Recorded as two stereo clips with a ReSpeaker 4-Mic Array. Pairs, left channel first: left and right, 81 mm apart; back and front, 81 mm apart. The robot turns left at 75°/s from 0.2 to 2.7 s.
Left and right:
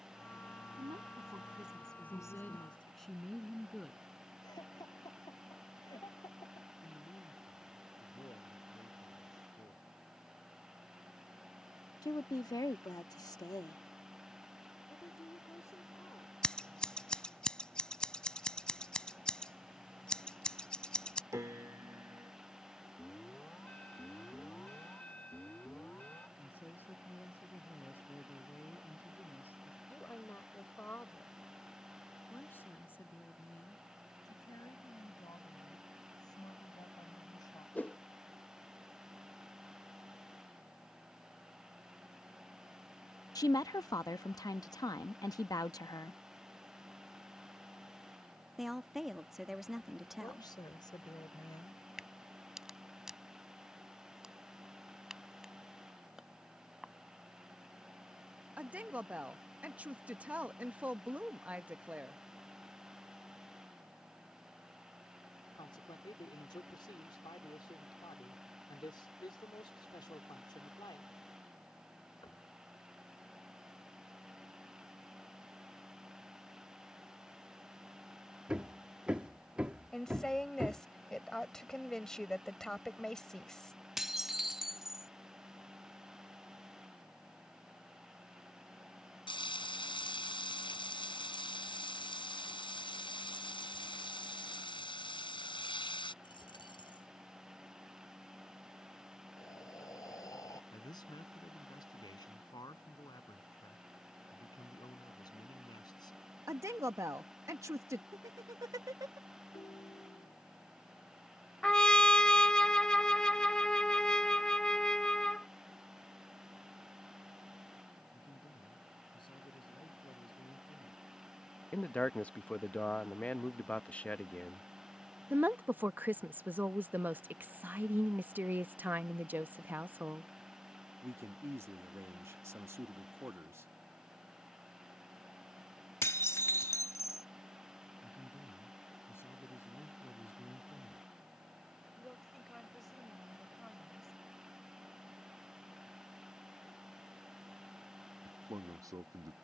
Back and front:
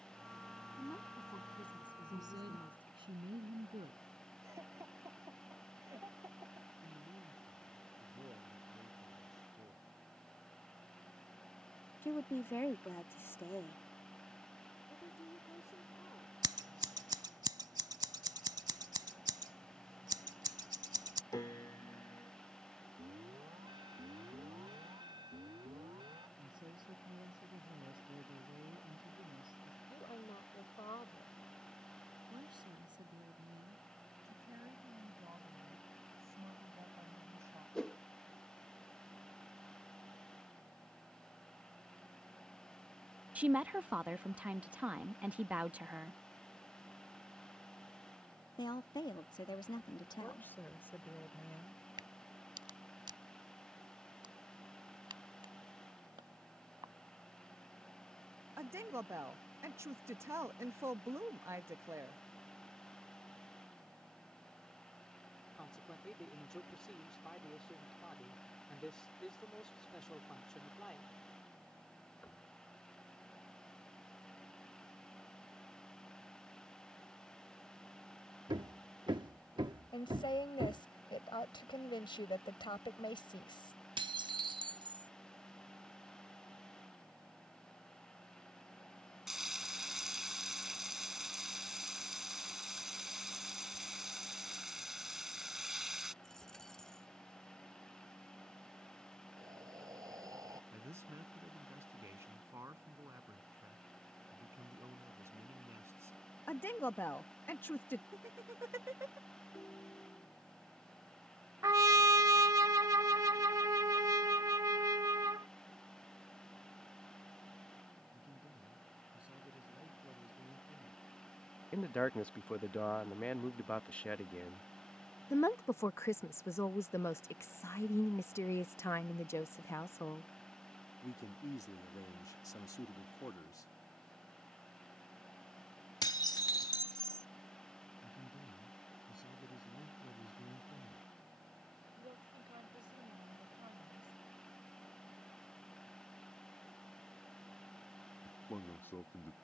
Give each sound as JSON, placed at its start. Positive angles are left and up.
{"t": 0.8, "sound": "a woman speaking", "azimuth_deg": -105}
{"t": 2.1, "sound": "a woman speaking", "azimuth_deg": 45}
{"t": 4.4, "sound": "laughter", "azimuth_deg": 55}
{"t": 6.8, "sound": "a man speaking", "azimuth_deg": 45}
{"t": 12.0, "sound": "a woman speaking", "azimuth_deg": 120}
{"t": 14.9, "sound": "a woman speaking", "azimuth_deg": 135}
{"t": 16.4, "sound": "scissors", "azimuth_deg": 10}
{"t": 21.3, "sound": "a piano", "azimuth_deg": -140}
{"t": 23.0, "sound": "an alarm", "azimuth_deg": 15}
{"t": 26.4, "sound": "a woman speaking", "azimuth_deg": 25}
{"t": 29.9, "sound": "a woman speaking", "azimuth_deg": 155}
{"t": 32.3, "sound": "a woman speaking", "azimuth_deg": 25}
{"t": 34.2, "sound": "a woman speaking", "azimuth_deg": 55}
{"t": 37.8, "sound": "a whoosh", "azimuth_deg": 120}
{"t": 43.4, "sound": "a woman speaking", "azimuth_deg": 70}
{"t": 48.6, "sound": "a woman speaking", "azimuth_deg": -175}
{"t": 50.2, "sound": "a woman speaking", "azimuth_deg": 115}
{"t": 52.0, "sound": "a crack", "azimuth_deg": -10}
{"t": 58.6, "sound": "a woman speaking", "azimuth_deg": -30}
{"t": 65.5, "sound": "a man speaking", "azimuth_deg": 100}
{"t": 72.2, "sound": "knocking", "azimuth_deg": 115}
{"t": 78.5, "sound": "hammering", "azimuth_deg": -15}
{"t": 79.9, "sound": "a woman speaking", "azimuth_deg": 170}
{"t": 84.0, "sound": "dishes clattering", "azimuth_deg": -5}
{"t": 89.3, "sound": "frying", "azimuth_deg": 85}
{"t": 96.2, "sound": "a dropped coin", "azimuth_deg": 95}
{"t": 99.4, "sound": "breathing", "azimuth_deg": 45}
{"t": 100.7, "sound": "a man speaking", "azimuth_deg": 55}
{"t": 106.5, "sound": "a woman speaking", "azimuth_deg": -125}
{"t": 108.1, "sound": "laughter", "azimuth_deg": -55}
{"t": 109.5, "sound": "a ringtone", "azimuth_deg": 125}
{"t": 111.6, "sound": "a trumpet", "azimuth_deg": 15}
{"t": 118.1, "sound": "a man speaking", "azimuth_deg": 75}
{"t": 121.7, "sound": "a man speaking", "azimuth_deg": 135}
{"t": 125.3, "sound": "a woman speaking", "azimuth_deg": -150}
{"t": 131.0, "sound": "a man speaking", "azimuth_deg": -145}
{"t": 136.0, "sound": "dishes clattering", "azimuth_deg": 145}
{"t": 138.0, "sound": "a man speaking", "azimuth_deg": 150}
{"t": 142.0, "sound": "a woman speaking", "azimuth_deg": 0}
{"t": 148.2, "sound": "a man speaking", "azimuth_deg": -125}